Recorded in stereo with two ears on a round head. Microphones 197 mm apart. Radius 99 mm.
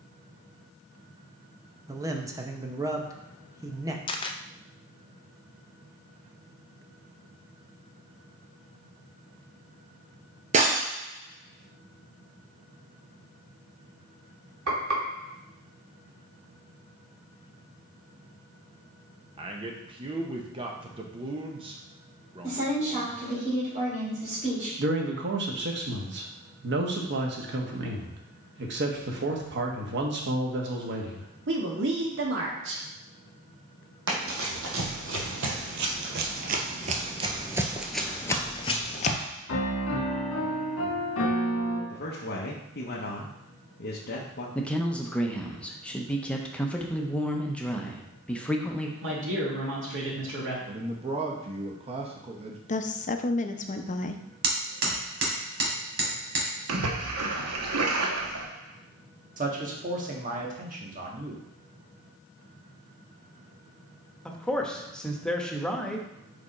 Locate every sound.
1.9 s a man speaking: 15° right (ahead or behind), 0.7 m
4.1 s a camera shutter: 25° left (ahead or behind), 0.5 m
10.5 s breaking glass: 35° right (ahead or behind), 1.8 m
14.7 s frying: 85° right, 3 m
19.4 s a man speaking: 25° right (ahead or behind), 0.9 m
22.4 s a woman speaking: 35° right (ahead or behind), 3 m
24.8 s a man speaking: 55° right (ahead or behind), 1.3 m
31.5 s a woman speaking: 55° right (ahead or behind), 1.6 m
34.1 s running footsteps: 70° right (ahead or behind), 2.5 m; by 39.2 s 35° left (ahead or behind), 1.2 m
39.5 s a piano: 65° left (ahead or behind), 1.7 m
41.9 s a man speaking: 45° left (ahead or behind), 0.8 m
44.5 s a man speaking: 5° left (ahead or behind), 0.7 m
49.0 s a man speaking: 60° right (ahead or behind), 2 m
50.7 s a man speaking: 30° right (ahead or behind), 0.8 m
52.7 s a woman speaking: 35° left (ahead or behind), 0.6 m
54.4 s hammering: 50° right (ahead or behind), 2.5 m
56.7 s a splash: 80° right, 1.1 m
59.4 s a man speaking: 35° right (ahead or behind), 1.3 m
64.2 s a man speaking: 5° left (ahead or behind), 0.9 m